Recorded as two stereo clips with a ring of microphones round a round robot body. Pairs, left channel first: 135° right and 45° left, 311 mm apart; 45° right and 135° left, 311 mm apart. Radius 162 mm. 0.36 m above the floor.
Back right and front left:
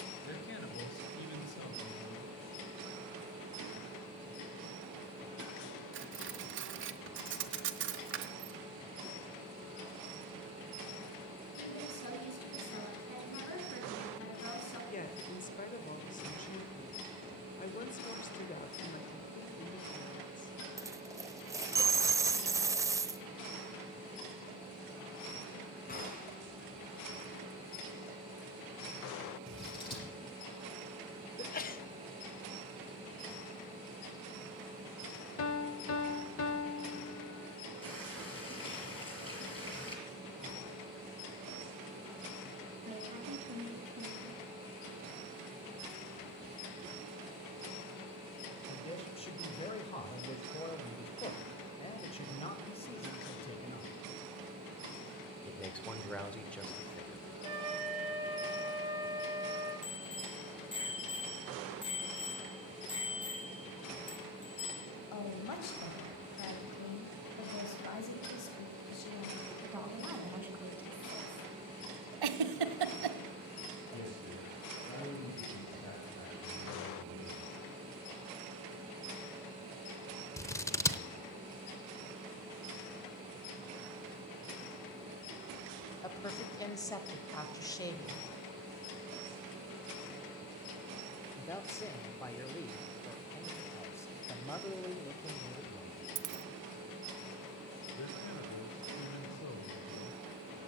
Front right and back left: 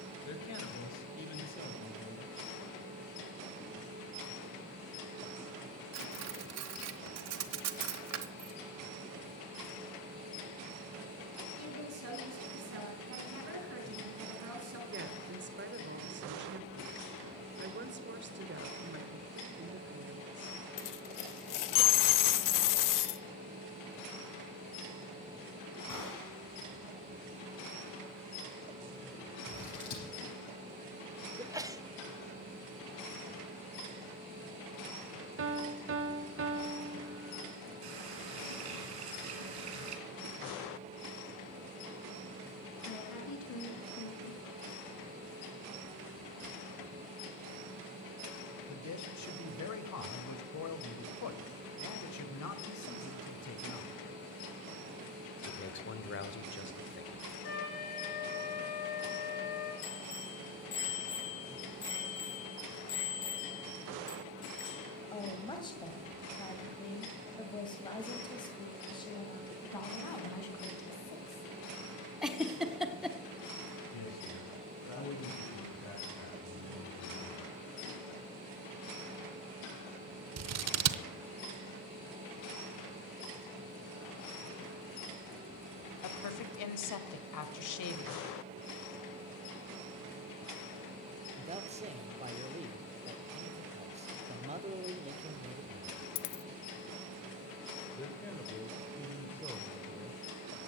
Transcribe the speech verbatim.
They're cannibals, even so. They've been so used to the cellar that I've never heard of a girl so. Yet, in spite of all this enchantment, I once more stood out from my complete indifference. Should be very hot on which boiled and pork, and it should not be seasoned to take on. It makes one drowsy just the thing. Oh, much better, cried the Queen, her voice rising to a scream as she entered the doll and she grew to six. Perfect antiseptic after shaving. Without saying, by your leave, or anything else, the motherly making note of me. This one of you is being killed.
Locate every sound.
0.2 s a man speaking: 75° right, 2 m; by 2.3 s 120° right, 3 m
5.9 s cutlery clinking: 95° left, 1.1 m
11.6 s a woman speaking: straight behind, 4.5 m
14.9 s a woman speaking: 170° left, 1.4 m
20.8 s a dropped coin: 35° right, 0.8 m
25.9 s a gunshot: 70° right, 3.5 m
29.5 s scissors: 60° right, 8 m
31.4 s a sneeze: 155° right, 0.9 m
35.4 s a piano: straight behind, 1.0 m
37.8 s a running tap: 150° left, 5 m
42.9 s a woman speaking: 25° right, 5.5 m
48.7 s a man speaking: 65° right, 1.8 m
55.5 s a man speaking: 50° right, 1.5 m
57.4 s a flute: 30° right, 8 m
59.8 s a bicycle bell: 60° right, 10 m
65.1 s a woman speaking: 120° right, 2 m
69.5 s a woman speaking: 40° right, 4 m
72.2 s a giggle: 45° left, 1.3 m
73.9 s a man speaking: 60° right, 4.5 m
80.4 s scissors: 145° left, 0.9 m
86.0 s a woman speaking: 55° right, 1.6 m
91.4 s a man speaking: 160° left, 0.9 m
96.2 s a dropped coin: 5° right, 0.7 m
97.9 s a man speaking: 125° right, 1.5 m